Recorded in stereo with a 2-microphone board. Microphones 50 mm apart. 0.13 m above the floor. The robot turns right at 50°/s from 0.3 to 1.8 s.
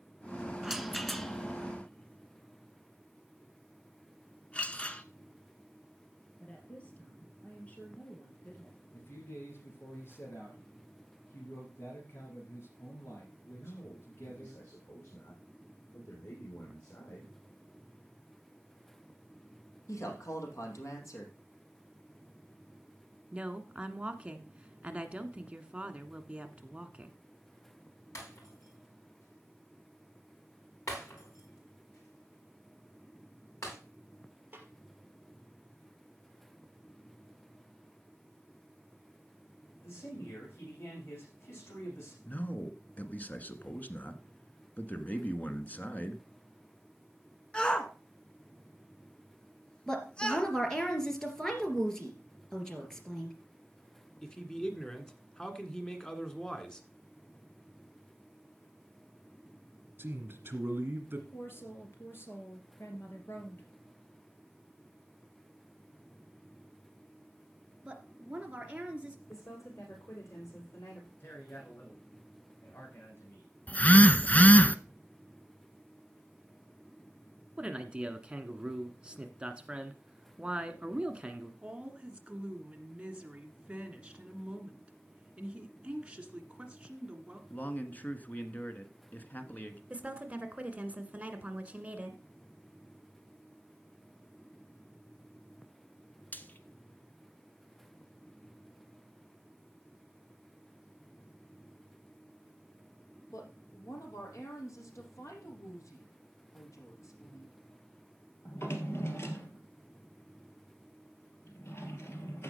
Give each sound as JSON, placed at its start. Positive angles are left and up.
{"t": 0.6, "sound": "a rattle", "side_deg": -5, "distance_m": 0.9}
{"t": 6.4, "sound": "a woman speaking", "side_deg": 30, "distance_m": 2.5}
{"t": 8.9, "sound": "a man speaking", "side_deg": 50, "distance_m": 3.0}
{"t": 13.5, "sound": "a man speaking", "side_deg": 55, "distance_m": 5.0}
{"t": 19.9, "sound": "a woman speaking", "side_deg": 75, "distance_m": 3.5}
{"t": 23.3, "sound": "a woman speaking", "side_deg": -20, "distance_m": 1.1}
{"t": 28.1, "sound": "breaking glass", "side_deg": 65, "distance_m": 8.5}
{"t": 34.5, "sound": "a snare drum", "side_deg": -30, "distance_m": 3.0}
{"t": 39.8, "sound": "a man speaking", "side_deg": 55, "distance_m": 8.5}
{"t": 42.2, "sound": "a man speaking", "side_deg": 30, "distance_m": 1.2}
{"t": 47.5, "sound": "a shout", "side_deg": 20, "distance_m": 1.1}
{"t": 49.9, "sound": "a woman speaking", "side_deg": 10, "distance_m": 2.5}
{"t": 54.2, "sound": "a man speaking", "side_deg": 10, "distance_m": 1.4}
{"t": 60.0, "sound": "a man speaking", "side_deg": -40, "distance_m": 2.0}
{"t": 61.3, "sound": "a woman speaking", "side_deg": 50, "distance_m": 3.0}
{"t": 67.8, "sound": "a woman speaking", "side_deg": -20, "distance_m": 2.5}
{"t": 69.3, "sound": "a woman speaking", "side_deg": 65, "distance_m": 9.0}
{"t": 71.2, "sound": "a man speaking", "side_deg": 45, "distance_m": 8.5}
{"t": 73.7, "sound": "a phone buzzing", "side_deg": 30, "distance_m": 0.6}
{"t": 77.6, "sound": "a man speaking", "side_deg": -20, "distance_m": 1.1}
{"t": 81.6, "sound": "a woman speaking", "side_deg": -15, "distance_m": 1.9}
{"t": 87.5, "sound": "a man speaking", "side_deg": 30, "distance_m": 1.2}
{"t": 89.9, "sound": "a woman speaking", "side_deg": -25, "distance_m": 1.5}
{"t": 96.3, "sound": "frying", "side_deg": 35, "distance_m": 0.9}
{"t": 103.3, "sound": "a woman speaking", "side_deg": 70, "distance_m": 4.5}
{"t": 108.5, "sound": "a drawer", "side_deg": 55, "distance_m": 1.9}